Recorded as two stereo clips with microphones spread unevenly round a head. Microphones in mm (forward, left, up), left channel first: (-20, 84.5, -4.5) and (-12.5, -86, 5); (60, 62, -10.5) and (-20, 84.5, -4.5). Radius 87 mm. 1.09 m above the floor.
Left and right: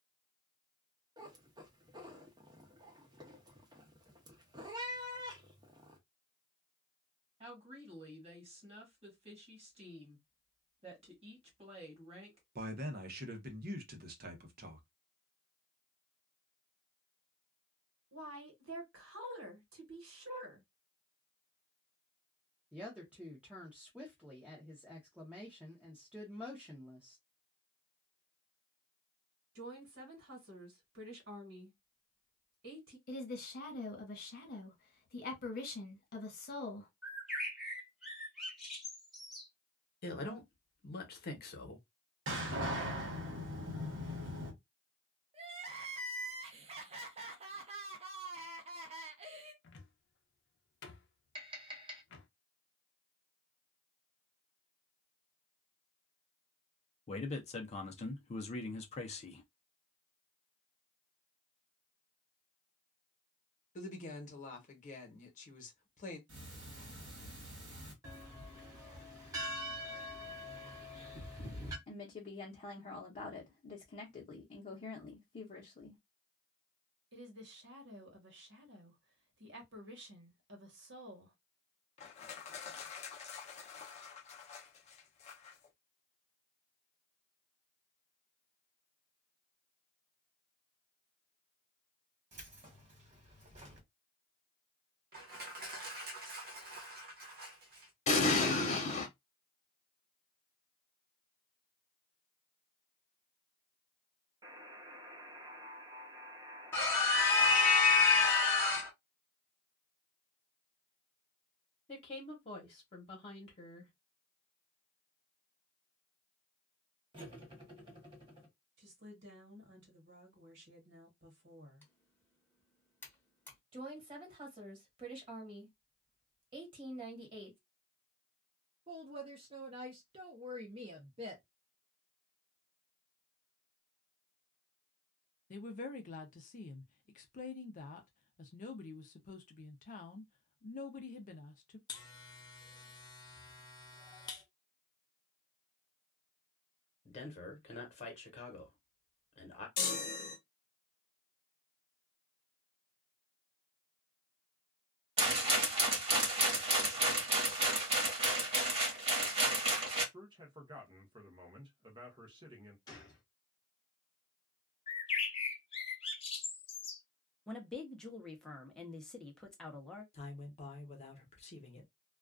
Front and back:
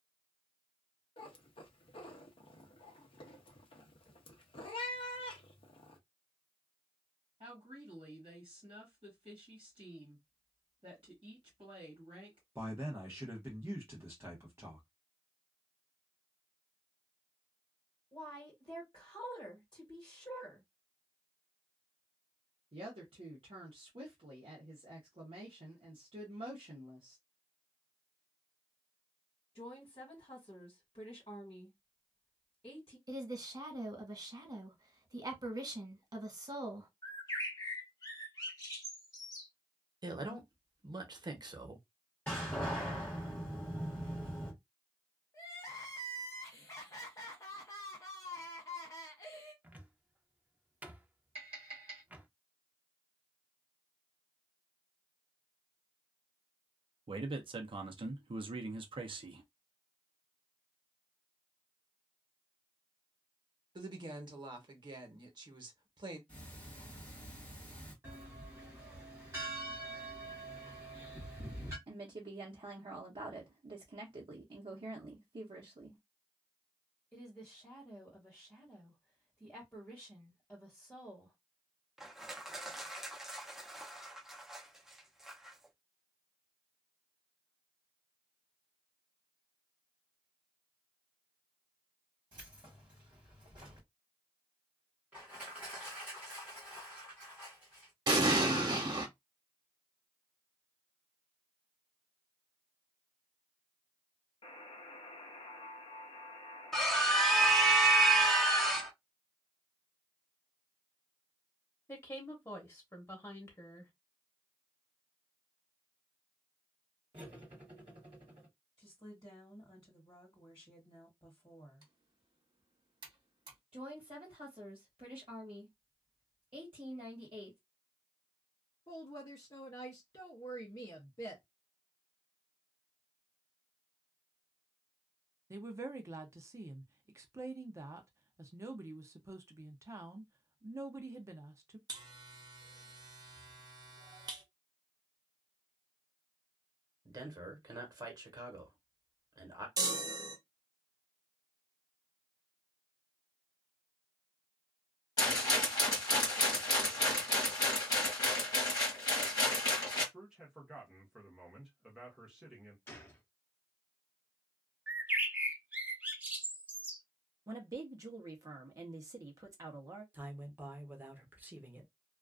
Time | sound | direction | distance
1.2 | a cat meowing | 20° right | 0.5 m
7.4 | a woman speaking | 145° right | 1.4 m
12.6 | a man speaking | 120° right | 0.8 m
18.1 | a woman speaking | 80° right | 1.1 m
22.7 | a woman speaking | 175° right | 0.7 m
29.6 | a woman speaking | 65° right | 1.2 m
33.1 | a woman speaking | 125° left | 1.3 m
37.0 | a bird | 5° left | 1.0 m
40.0 | a man speaking | 125° left | 0.9 m
42.3 | a door slam | 100° right | 1.0 m
45.3 | crying | 45° right | 0.5 m
49.6 | a cupboard door | 90° left | 0.6 m
51.4 | tapping | 150° right | 0.9 m
57.1 | a man speaking | 145° left | 0.6 m
63.8 | a woman speaking | 135° left | 1.0 m
66.3 | ticking | 65° right | 1.4 m
68.0 | a bell | 150° right | 1.3 m
71.9 | a woman speaking | 145° left | 0.8 m
77.1 | a woman speaking | 90° right | 1.1 m
82.0 | crushing | 90° left | 0.5 m
92.3 | keys jangling | 140° right | 1.3 m
95.1 | crushing | 115° right | 1.0 m
98.1 | an explosion | 140° left | 1.1 m
104.4 | a buzzer | 20° right | 0.6 m
106.7 | a scream | 50° left | 0.8 m
111.9 | a woman speaking | 40° left | 0.9 m
117.1 | cutlery clinking | 150° right | 1.3 m
118.8 | a woman speaking | 70° right | 1.4 m
121.8 | typing on a keyboard | 165° left | 1.0 m
123.7 | a woman speaking | 150° right | 1.4 m
128.9 | a woman speaking | 40° right | 0.5 m
135.5 | a woman speaking | 115° left | 0.5 m
141.9 | a buzzer | 160° left | 0.6 m
147.1 | a man speaking | 130° left | 1.2 m
149.8 | a chime | 120° left | 0.7 m
155.2 | a rattle | 45° right | 1.2 m
160.1 | a man speaking | 115° right | 0.8 m
162.9 | a gunshot | 30° left | 0.7 m
164.9 | a bird | 100° left | 0.6 m
167.5 | a woman speaking | 170° left | 0.7 m
170.1 | a man speaking | 105° left | 0.9 m